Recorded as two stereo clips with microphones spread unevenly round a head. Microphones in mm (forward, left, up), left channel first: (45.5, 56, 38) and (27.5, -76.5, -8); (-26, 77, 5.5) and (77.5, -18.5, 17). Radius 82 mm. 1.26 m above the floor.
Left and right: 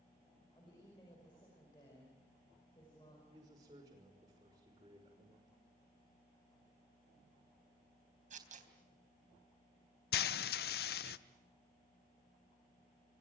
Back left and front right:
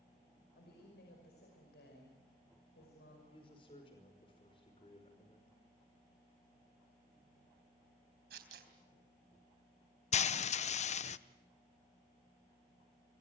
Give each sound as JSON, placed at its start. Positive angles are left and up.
{"t": 0.5, "sound": "a woman speaking", "azimuth_deg": 145, "distance_m": 5.5}
{"t": 3.3, "sound": "a man speaking", "azimuth_deg": -165, "distance_m": 5.5}
{"t": 8.3, "sound": "tearing paper", "azimuth_deg": -65, "distance_m": 3.5}
{"t": 10.1, "sound": "frying", "azimuth_deg": 110, "distance_m": 0.7}